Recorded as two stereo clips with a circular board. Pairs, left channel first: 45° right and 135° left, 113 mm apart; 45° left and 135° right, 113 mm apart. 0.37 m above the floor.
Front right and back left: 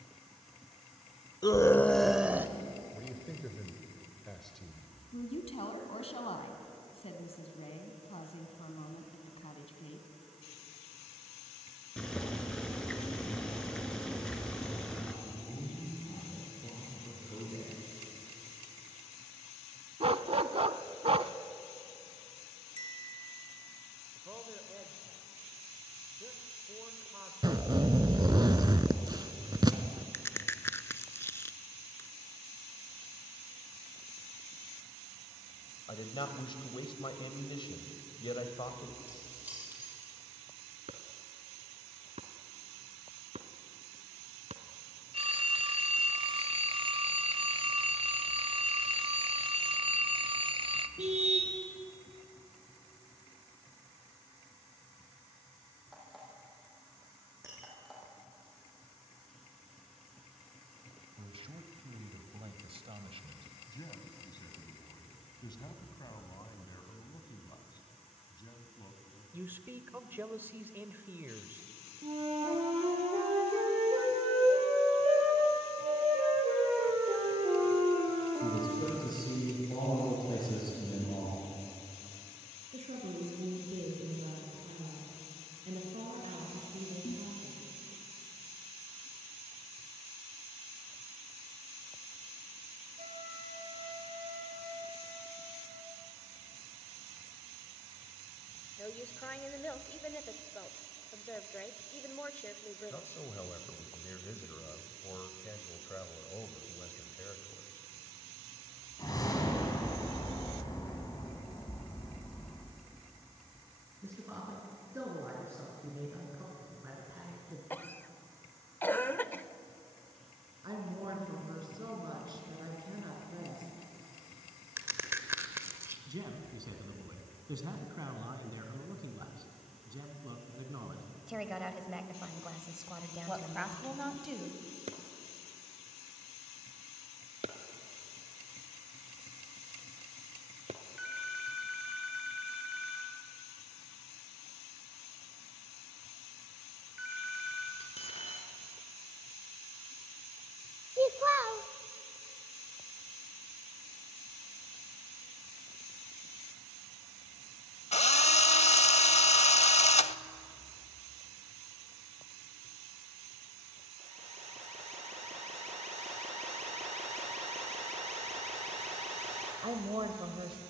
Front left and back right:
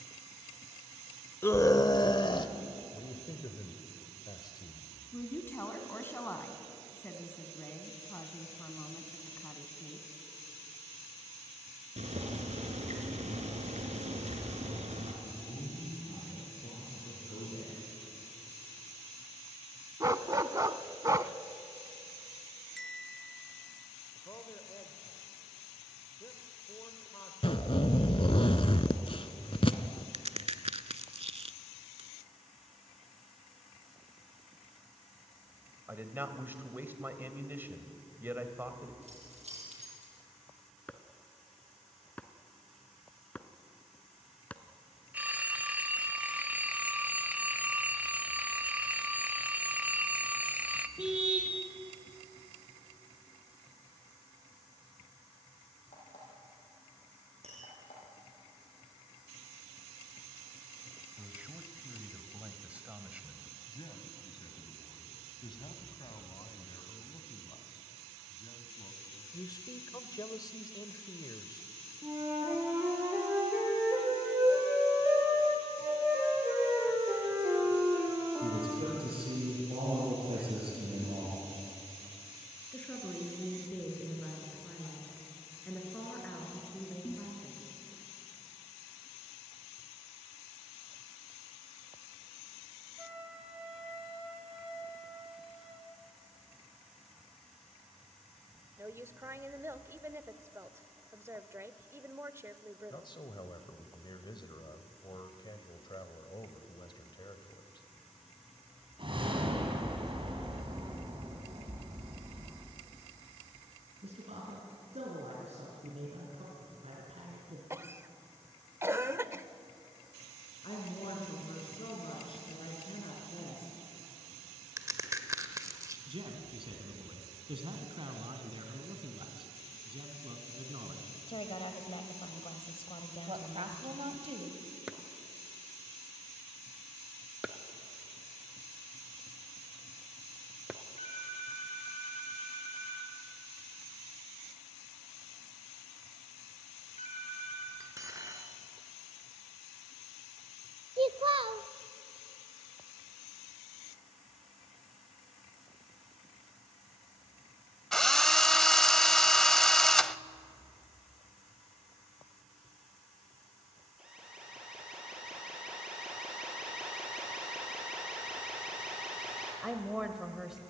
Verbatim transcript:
Ugh. What do you think of him? Asked Steve. Will you tell her, or shall I? Said Missus Ray, pausing for a moment at the cottage gate. You are the boss of GoDaddy. With all their ad caps, just four costumes. I did not wish to waste my ammunition, yet I thought that... For a short period of blank astonishment, Jem, he said to the boy, is half a crown lying there in a looking glass. Jem looked and... You speak of jealousies and fears. He was put to sea all over places and in all. The shrubbery gleamed big in the brown twilight, and afar out he could see their castle. No use crying in the milk, even if it's spilt, observed Drake, even more cheerfully brutal. Not so, however, with the mere visitor of, or casual traveler over, the Western Territories. Mister Potter, don't allow yourself to be made uncomfortable by the panic figure. I mourn for her so much that I cannot rest. Jem, he said to the boy, there's half a crown lying there in a looking glass. Jem looked and acknowledged. Terry got out his magnifying glass and squatted down what to... What Frost will not do. I mourn for her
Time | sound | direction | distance
1.4 | a scream | 15° right | 1.1 m
2.9 | a man speaking | 40° left | 1.6 m
5.1 | a woman speaking | 25° right | 3 m
12.0 | boiling | 130° right | 3 m
15.2 | a man speaking | 25° left | 8 m
20.0 | a dog barking | 165° left | 0.7 m
22.8 | a bell | 130° left | 1.7 m
24.1 | a man speaking | 70° left | 1.7 m
27.4 | a zipper | 80° left | 0.9 m
30.1 | a crack | 110° right | 0.6 m
35.9 | a man speaking | 70° right | 2 m
39.0 | keys jangling | 150° right | 9 m
40.9 | chopping | 125° left | 1.2 m
45.1 | a phone ringing | 150° left | 1.0 m
51.0 | a car horn | 145° left | 3.5 m
55.9 | an alarm clock | 45° left | 9.5 m
57.4 | tapping | 160° right | 7.5 m
61.2 | a man speaking | 150° left | 1.7 m
63.7 | a man speaking | straight ahead | 2.5 m
69.3 | a man speaking | 75° left | 1.2 m
72.0 | a flute | 155° left | 5.5 m
78.4 | a man speaking | 95° right | 8 m
82.7 | a woman speaking | 125° left | 6 m
87.0 | a snare drum | 20° right | 2.5 m
93.0 | a flute | 145° left | 3.5 m
98.8 | a woman speaking | 105° right | 0.9 m
102.9 | a man speaking | 20° left | 1.9 m
109.0 | a whoosh | 100° right | 3.5 m
114.0 | a man speaking | 155° right | 4 m
117.7 | a cough | 95° right | 0.9 m
120.6 | a woman speaking | 85° left | 5 m
124.8 | a crack | 175° right | 1.7 m
126.1 | a man speaking | 170° right | 3 m
131.3 | a woman speaking | 50° left | 2 m
133.3 | a woman speaking | 140° right | 2.5 m
134.9 | chopping | 145° left | 1.2 m
141.0 | a phone ringing | 55° left | 4 m
147.8 | cutlery clinking | 75° right | 3 m
151.0 | a child speaking | 155° right | 0.6 m
157.9 | a drill | 40° right | 0.5 m
164.0 | an alarm | 145° left | 5.5 m
169.6 | a woman speaking | 140° left | 1.5 m